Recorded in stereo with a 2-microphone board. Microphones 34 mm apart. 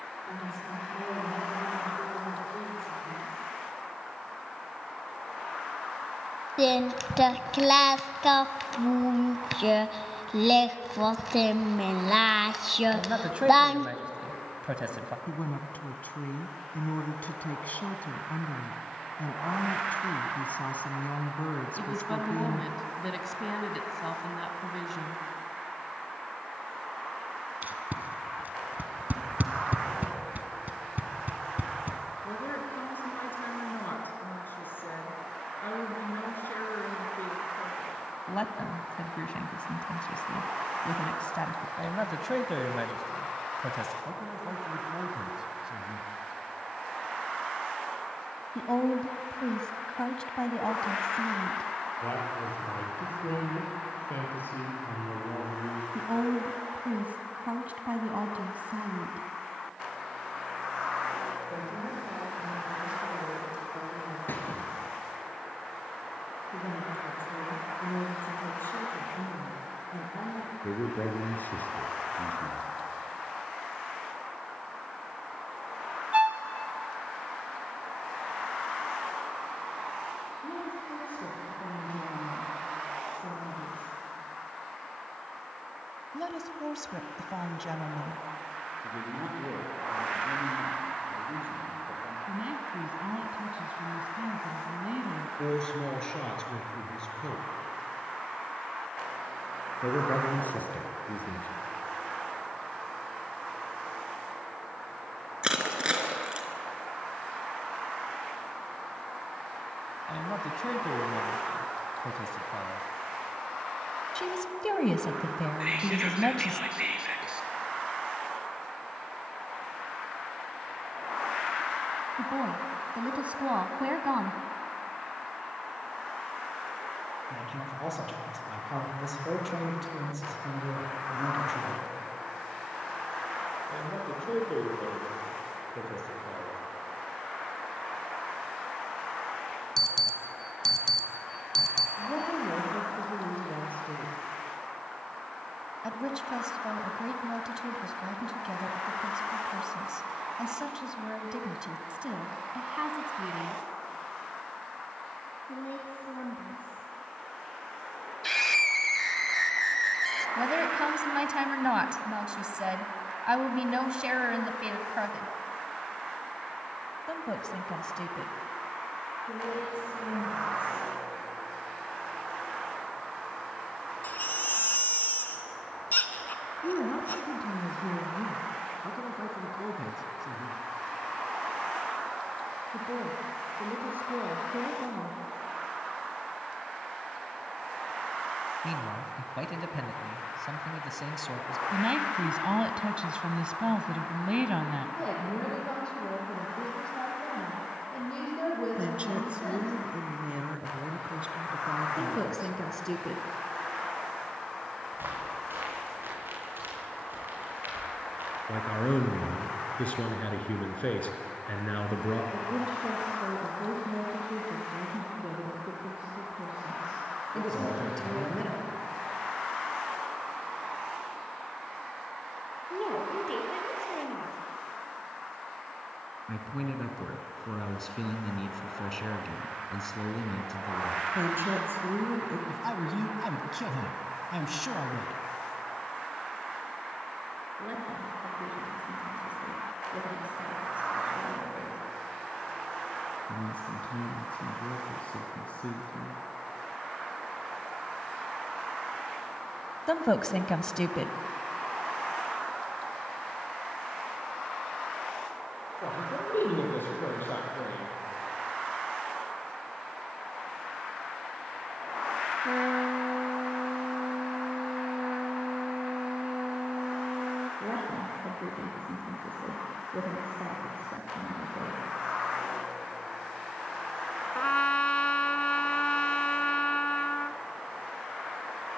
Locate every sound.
0.3 s a woman speaking: 10° left (ahead or behind), 10 m
6.6 s singing: 5° right (ahead or behind), 0.6 m
12.9 s a man speaking: 35° right (ahead or behind), 1.6 m
15.3 s a woman speaking: 50° left (ahead or behind), 1.6 m
21.8 s a woman speaking: 5° left (ahead or behind), 1.9 m
27.6 s tape being pulled: 55° right (ahead or behind), 1.5 m
32.2 s a woman speaking: 65° left (ahead or behind), 4 m
38.3 s a woman speaking: 35° left (ahead or behind), 1.3 m
41.8 s a man speaking: 5° left (ahead or behind), 1.1 m
44.0 s a man speaking: 20° right (ahead or behind), 1.8 m
48.5 s a woman speaking: 25° left (ahead or behind), 1.1 m
52.0 s a man speaking: 75° left (ahead or behind), 6 m
56.0 s a woman speaking: 45° right (ahead or behind), 1.6 m
61.5 s a woman speaking: 35° right (ahead or behind), 9.5 m
64.3 s a squeak: 65° left (ahead or behind), 3.5 m
66.5 s a woman speaking: 75° left (ahead or behind), 7 m
70.6 s a man speaking: 55° left (ahead or behind), 3 m
76.1 s a violin: 40° right (ahead or behind), 1.4 m
80.4 s a woman speaking: 40° left (ahead or behind), 7.5 m
86.1 s a woman speaking: 10° right (ahead or behind), 1.2 m
88.8 s a man speaking: 65° right (ahead or behind), 6 m
92.3 s a woman speaking: 40° right (ahead or behind), 2 m
95.4 s a man speaking: 25° left (ahead or behind), 4 m
99.8 s a man speaking: 55° left (ahead or behind), 3.5 m
105.4 s crushing: 25° right (ahead or behind), 3 m
110.1 s a man speaking: 25° left (ahead or behind), 1.6 m
114.2 s a woman speaking: 15° left (ahead or behind), 1.2 m
115.6 s whispering: 25° right (ahead or behind), 3.5 m
122.2 s a woman speaking: 40° right (ahead or behind), 1.5 m
127.3 s a man speaking: 5° right (ahead or behind), 6.5 m
133.7 s a man speaking: 25° left (ahead or behind), 6 m
139.8 s an alarm: 15° left (ahead or behind), 1.3 m
142.0 s a woman speaking: 45° left (ahead or behind), 5 m
145.8 s a woman speaking: 20° right (ahead or behind), 1.4 m
151.9 s a woman speaking: 35° right (ahead or behind), 1.4 m
155.5 s a woman speaking: 55° left (ahead or behind), 2 m
158.2 s a scream: 10° left (ahead or behind), 1.0 m
160.4 s a woman speaking: 30° right (ahead or behind), 1.5 m
167.1 s a woman speaking: 20° left (ahead or behind), 1.2 m
169.3 s a woman speaking: 75° left (ahead or behind), 6.5 m
174.0 s a baby crying: 60° left (ahead or behind), 1.2 m
176.6 s a woman speaking: 25° left (ahead or behind), 2.5 m
178.8 s a man speaking: 10° right (ahead or behind), 2.5 m
182.7 s a woman speaking: 70° right (ahead or behind), 3.5 m
188.6 s a man speaking: 5° left (ahead or behind), 1.4 m
191.7 s a woman speaking: 30° right (ahead or behind), 1.1 m
195.0 s a woman speaking: 30° left (ahead or behind), 9.5 m
198.8 s a woman speaking: 35° right (ahead or behind), 2.5 m
202.0 s a woman speaking: 10° left (ahead or behind), 2.5 m
204.9 s footsteps: 80° right, 8.5 m; by 208.4 s 60° right (ahead or behind), 6.5 m
208.5 s a man speaking: 40° left (ahead or behind), 2.5 m
212.3 s a woman speaking: 40° right (ahead or behind), 5.5 m
217.3 s a man speaking: 15° left (ahead or behind), 6 m
222.7 s a woman speaking: 15° left (ahead or behind), 5.5 m
226.3 s a man speaking: 10° left (ahead or behind), 2.5 m
231.1 s a woman speaking: 75° right (ahead or behind), 4.5 m
232.5 s a man speaking: 5° right (ahead or behind), 1.5 m
237.6 s a woman speaking: 40° right (ahead or behind), 4.5 m
243.3 s a man speaking: 45° left (ahead or behind), 1.9 m
249.9 s a woman speaking: 15° left (ahead or behind), 0.9 m
255.8 s a man speaking: 75° left (ahead or behind), 6.5 m
262.4 s a trumpet: 40° right (ahead or behind), 0.7 m
267.6 s a woman speaking: 70° right (ahead or behind), 4 m
274.4 s a trumpet: 35° left (ahead or behind), 0.6 m